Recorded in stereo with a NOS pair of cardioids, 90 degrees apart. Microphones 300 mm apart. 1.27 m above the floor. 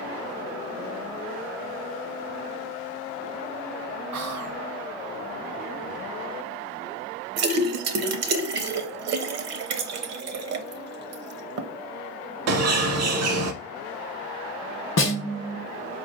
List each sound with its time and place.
4.1 s whispering: 70° right, 1.0 m
7.4 s a splash: 60° right, 0.7 m
12.5 s a bird: 55° right, 0.6 m
15.0 s a snare drum: 45° left, 0.7 m